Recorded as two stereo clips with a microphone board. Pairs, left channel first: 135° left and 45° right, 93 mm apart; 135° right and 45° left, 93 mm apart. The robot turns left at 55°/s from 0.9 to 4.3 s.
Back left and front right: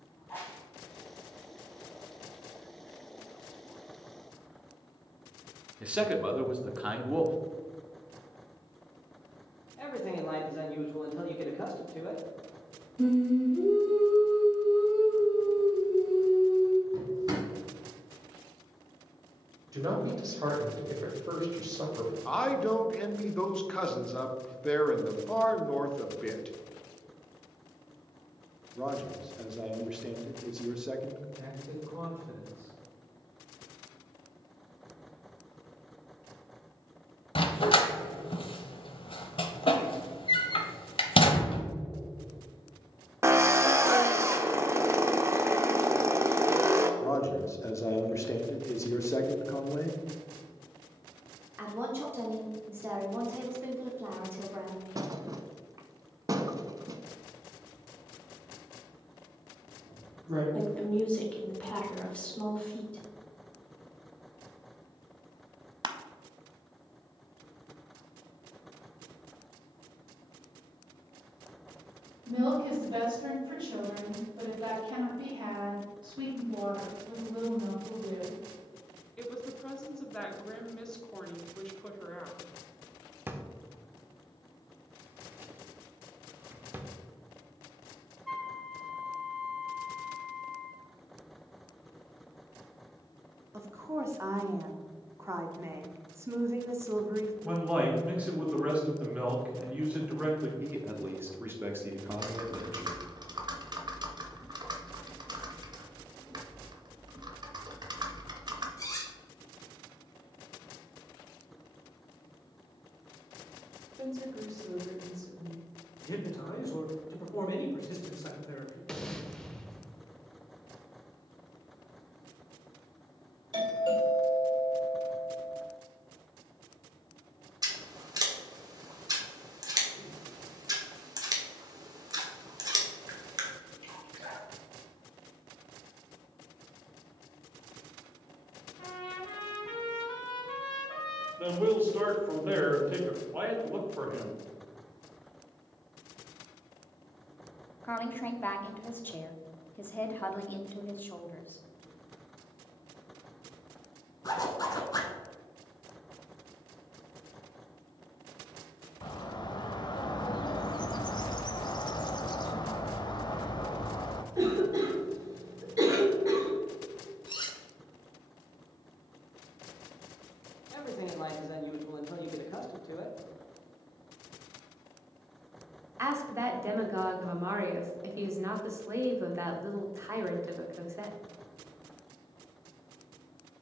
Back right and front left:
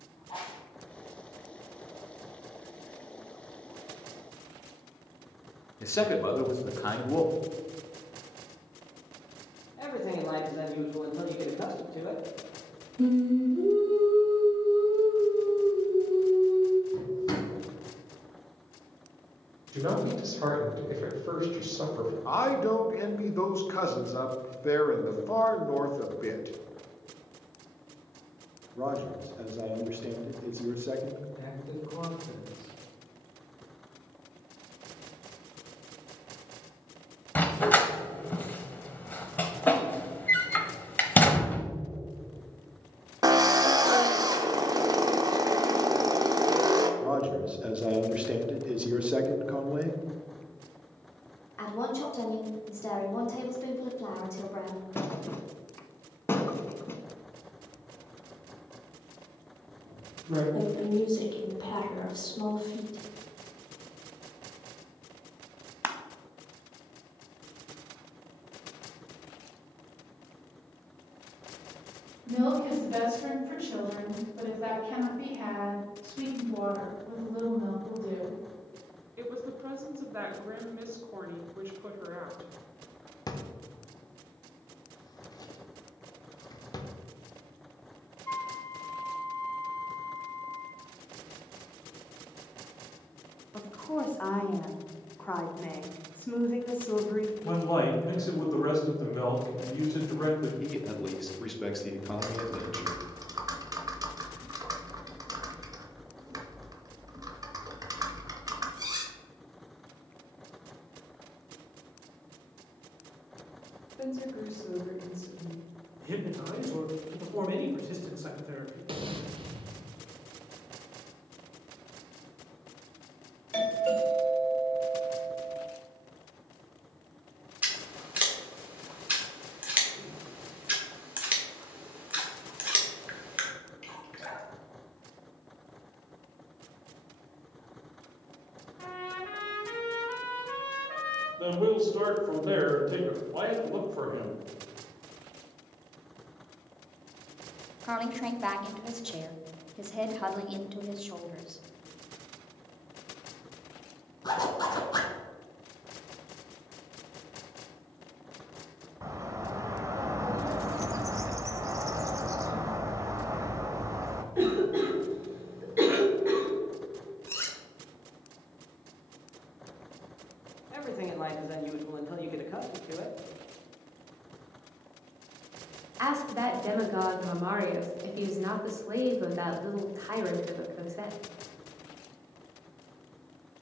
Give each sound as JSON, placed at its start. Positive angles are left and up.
{"t": 0.2, "sound": "a crack", "azimuth_deg": -160, "distance_m": 2.5}
{"t": 5.8, "sound": "a man speaking", "azimuth_deg": -110, "distance_m": 0.8}
{"t": 9.8, "sound": "a man speaking", "azimuth_deg": -155, "distance_m": 0.9}
{"t": 13.0, "sound": "singing", "azimuth_deg": 40, "distance_m": 1.8}
{"t": 16.9, "sound": "a drawer", "azimuth_deg": -90, "distance_m": 1.9}
{"t": 19.7, "sound": "a man speaking", "azimuth_deg": 0, "distance_m": 1.8}
{"t": 22.2, "sound": "a man speaking", "azimuth_deg": -155, "distance_m": 0.7}
{"t": 28.8, "sound": "a man speaking", "azimuth_deg": 30, "distance_m": 0.7}
{"t": 31.4, "sound": "a man speaking", "azimuth_deg": -100, "distance_m": 2.0}
{"t": 37.4, "sound": "a dog barking", "azimuth_deg": 155, "distance_m": 0.7}
{"t": 43.2, "sound": "a drill", "azimuth_deg": 10, "distance_m": 0.5}
{"t": 47.0, "sound": "a man speaking", "azimuth_deg": 115, "distance_m": 0.8}
{"t": 51.6, "sound": "a woman speaking", "azimuth_deg": -95, "distance_m": 1.3}
{"t": 55.0, "sound": "a thud", "azimuth_deg": -75, "distance_m": 0.5}
{"t": 57.7, "sound": "writing", "azimuth_deg": 5, "distance_m": 2.5}
{"t": 60.5, "sound": "a woman speaking", "azimuth_deg": -150, "distance_m": 1.7}
{"t": 65.8, "sound": "crushing", "azimuth_deg": -20, "distance_m": 0.6}
{"t": 72.3, "sound": "a woman speaking", "azimuth_deg": -15, "distance_m": 2.5}
{"t": 79.2, "sound": "a woman speaking", "azimuth_deg": 65, "distance_m": 0.8}
{"t": 83.3, "sound": "a drawer", "azimuth_deg": -105, "distance_m": 0.7}
{"t": 88.3, "sound": "a flute", "azimuth_deg": -130, "distance_m": 0.8}
{"t": 93.5, "sound": "a woman speaking", "azimuth_deg": -80, "distance_m": 0.8}
{"t": 97.4, "sound": "a man speaking", "azimuth_deg": -115, "distance_m": 1.6}
{"t": 100.6, "sound": "a man speaking", "azimuth_deg": -50, "distance_m": 0.9}
{"t": 102.1, "sound": "typing on a keyboard", "azimuth_deg": -5, "distance_m": 0.8}
{"t": 108.8, "sound": "cutlery clinking", "azimuth_deg": 85, "distance_m": 1.5}
{"t": 114.0, "sound": "a woman speaking", "azimuth_deg": -80, "distance_m": 1.5}
{"t": 116.0, "sound": "a man speaking", "azimuth_deg": 95, "distance_m": 1.5}
{"t": 118.9, "sound": "an explosion", "azimuth_deg": 55, "distance_m": 0.7}
{"t": 123.5, "sound": "a doorbell", "azimuth_deg": -65, "distance_m": 2.5}
{"t": 127.6, "sound": "scissors", "azimuth_deg": -25, "distance_m": 1.3}
{"t": 133.8, "sound": "dripping", "azimuth_deg": -55, "distance_m": 2.5}
{"t": 138.8, "sound": "a trumpet", "azimuth_deg": 155, "distance_m": 2.5}
{"t": 141.4, "sound": "a man speaking", "azimuth_deg": 20, "distance_m": 1.3}
{"t": 147.8, "sound": "a woman speaking", "azimuth_deg": 115, "distance_m": 0.7}
{"t": 154.2, "sound": "a zipper", "azimuth_deg": 180, "distance_m": 1.1}
{"t": 159.0, "sound": "a bird", "azimuth_deg": 100, "distance_m": 0.5}
{"t": 164.3, "sound": "a cough", "azimuth_deg": -10, "distance_m": 1.4}
{"t": 167.3, "sound": "cutlery clinking", "azimuth_deg": 165, "distance_m": 0.7}
{"t": 170.7, "sound": "a man speaking", "azimuth_deg": 165, "distance_m": 1.0}
{"t": 176.0, "sound": "a woman speaking", "azimuth_deg": 0, "distance_m": 0.9}